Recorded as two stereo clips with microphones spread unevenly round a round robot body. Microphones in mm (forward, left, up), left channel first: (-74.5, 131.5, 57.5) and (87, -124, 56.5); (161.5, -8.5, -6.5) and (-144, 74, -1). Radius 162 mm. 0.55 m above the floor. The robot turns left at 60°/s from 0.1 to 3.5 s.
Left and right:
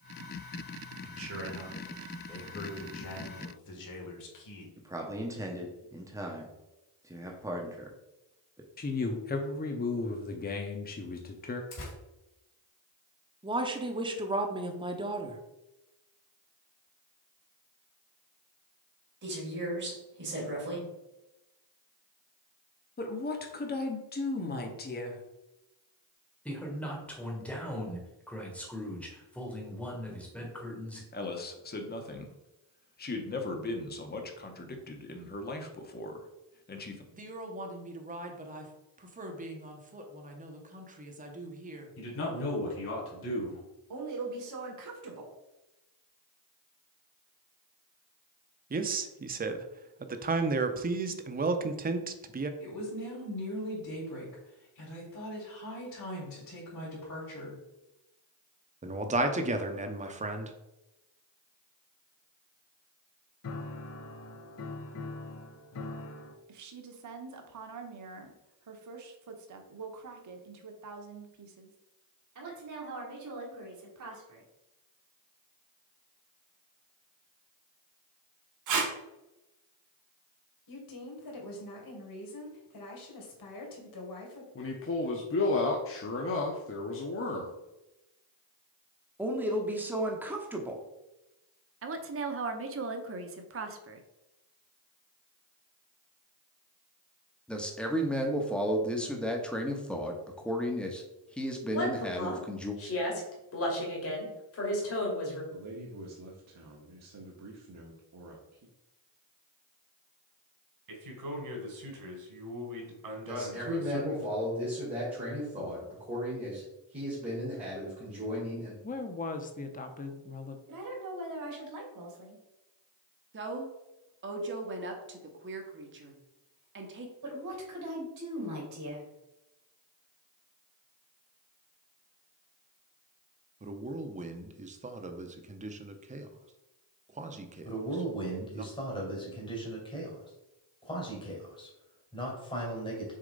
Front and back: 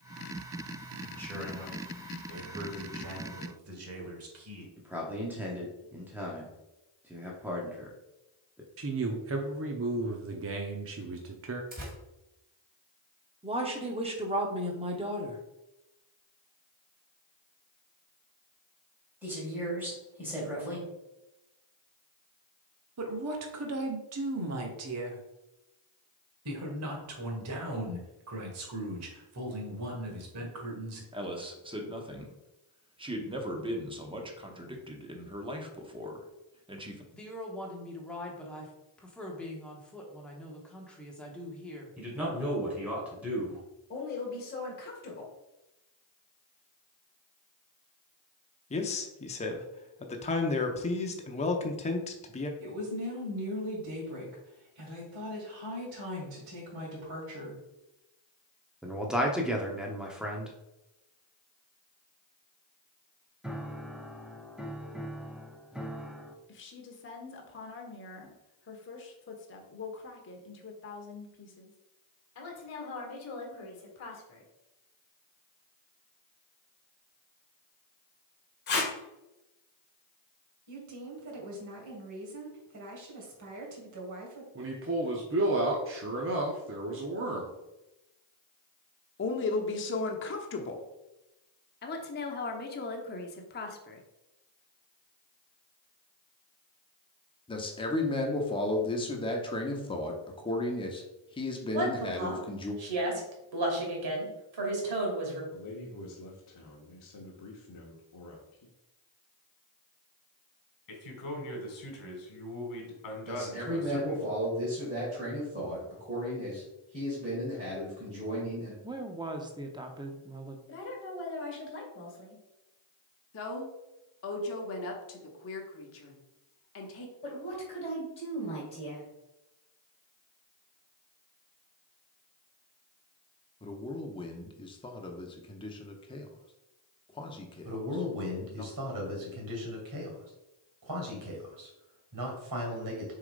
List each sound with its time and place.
1.0 s a man speaking: 90° right, 1.9 m; by 4.7 s 125° left, 1.9 m
4.8 s a man speaking: 120° right, 0.9 m
8.8 s a man speaking: 165° left, 0.8 m
11.7 s tearing paper: 100° left, 2.5 m
13.4 s a woman speaking: 125° right, 0.9 m
19.2 s a woman speaking: 110° right, 2.5 m
23.0 s a woman speaking: 165° left, 1.2 m
26.4 s a man speaking: 150° right, 1.7 m
31.1 s a man speaking: 105° left, 1.0 m
37.1 s a woman speaking: 100° right, 1.1 m
42.0 s a man speaking: 80° left, 2.5 m
43.9 s a woman speaking: 75° right, 1.7 m
48.7 s a man speaking: 55° right, 0.6 m
52.6 s a woman speaking: 150° left, 2.5 m
58.8 s a man speaking: 110° right, 0.8 m
63.4 s a piano: 80° left, 0.6 m
66.5 s a woman speaking: 65° right, 1.1 m
72.3 s a woman speaking: 55° right, 2 m
78.7 s tape being pulled: 75° right, 1.7 m
80.7 s a woman speaking: 130° left, 2.5 m
84.5 s a man speaking: 140° left, 0.9 m
89.2 s a woman speaking: 25° left, 1.0 m
91.8 s a woman speaking: 60° right, 0.9 m
97.5 s a man speaking: 40° left, 1.0 m
101.7 s a woman speaking: 165° left, 2.5 m
105.5 s a man speaking: 40° right, 1.1 m
110.9 s a man speaking: 45° right, 2.5 m
113.2 s a man speaking: 130° right, 2 m
118.8 s a woman speaking: 105° left, 0.7 m
120.7 s a woman speaking: 70° right, 1.9 m
123.3 s a woman speaking: 30° right, 1.2 m
127.2 s a woman speaking: 85° right, 3.5 m
133.6 s a man speaking: 60° right, 0.7 m
137.7 s a man speaking: 165° right, 2.5 m